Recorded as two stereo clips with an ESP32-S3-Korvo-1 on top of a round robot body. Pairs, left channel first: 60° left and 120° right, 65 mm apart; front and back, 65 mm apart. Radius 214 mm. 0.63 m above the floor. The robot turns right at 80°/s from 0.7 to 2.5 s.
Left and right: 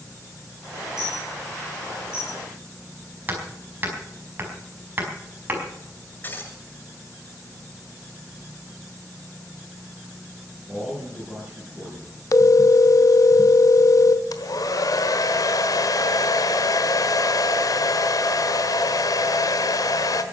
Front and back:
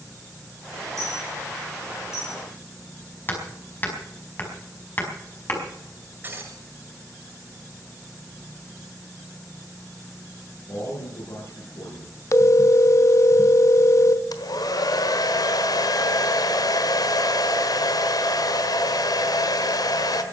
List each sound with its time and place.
1.0 s a dropped coin: 135° right, 10 m; by 2.3 s 30° right, 10 m
3.3 s hammering: 60° right, 5 m
6.2 s breaking glass: 120° left, 8 m
10.7 s a man speaking: 45° right, 10 m
12.3 s a phone ringing: 35° left, 1.0 m
14.3 s a hair dryer: 25° left, 1.4 m